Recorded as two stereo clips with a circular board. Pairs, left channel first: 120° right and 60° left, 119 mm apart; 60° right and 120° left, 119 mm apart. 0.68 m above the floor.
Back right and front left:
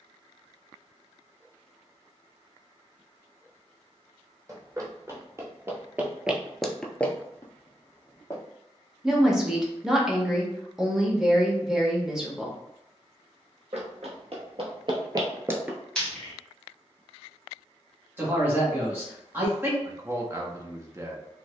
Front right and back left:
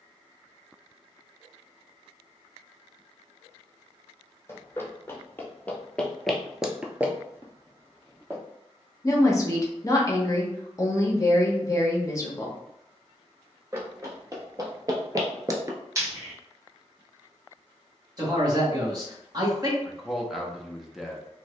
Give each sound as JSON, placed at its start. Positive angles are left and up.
{"t": 4.5, "sound": "running footsteps", "azimuth_deg": 5, "distance_m": 1.2}
{"t": 9.0, "sound": "a woman speaking", "azimuth_deg": -25, "distance_m": 0.8}
{"t": 13.7, "sound": "running footsteps", "azimuth_deg": 60, "distance_m": 1.4}
{"t": 15.9, "sound": "frying", "azimuth_deg": 160, "distance_m": 1.1}
{"t": 18.2, "sound": "a man speaking", "azimuth_deg": 120, "distance_m": 1.3}
{"t": 19.9, "sound": "a man speaking", "azimuth_deg": 35, "distance_m": 0.6}